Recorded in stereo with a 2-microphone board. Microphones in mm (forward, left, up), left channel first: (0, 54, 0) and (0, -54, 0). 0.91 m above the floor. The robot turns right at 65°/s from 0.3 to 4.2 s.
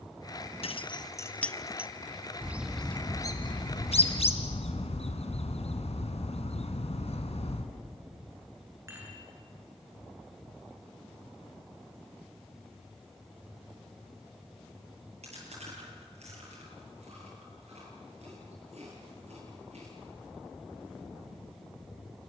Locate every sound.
0.6 s keys jangling: 65° left (ahead or behind), 0.6 m; by 1.9 s 20° right (ahead or behind), 0.6 m
2.4 s a bird: 20° right (ahead or behind), 2 m; by 7.7 s 75° left (ahead or behind), 2 m
8.9 s dishes clattering: 25° right (ahead or behind), 8.5 m
15.2 s chewing: 85° right, 9.5 m